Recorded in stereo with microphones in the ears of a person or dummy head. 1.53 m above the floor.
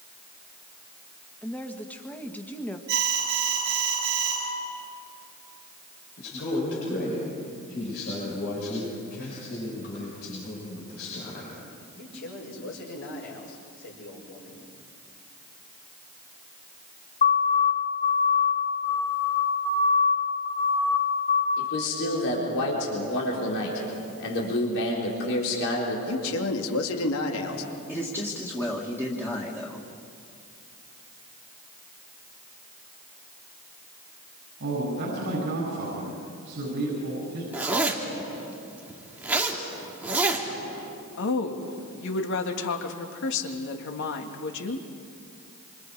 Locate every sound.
1.4 s a woman speaking: 10° left (ahead or behind), 1.6 m
2.9 s an alarm: 60° right (ahead or behind), 10 m
6.2 s a man speaking: 65° left (ahead or behind), 8.5 m
11.9 s a man speaking: 70° left (ahead or behind), 6 m
17.2 s a siren: 40° left (ahead or behind), 3 m; by 21.5 s 55° left (ahead or behind), 5 m
21.6 s a man speaking: 70° left (ahead or behind), 4 m
26.1 s a man speaking: 85° left, 2.5 m
27.9 s a man speaking: 10° left (ahead or behind), 2 m
34.6 s a man speaking: 60° right (ahead or behind), 8 m
37.5 s a zipper: 10° right (ahead or behind), 2.5 m
41.2 s a woman speaking: 70° left (ahead or behind), 2 m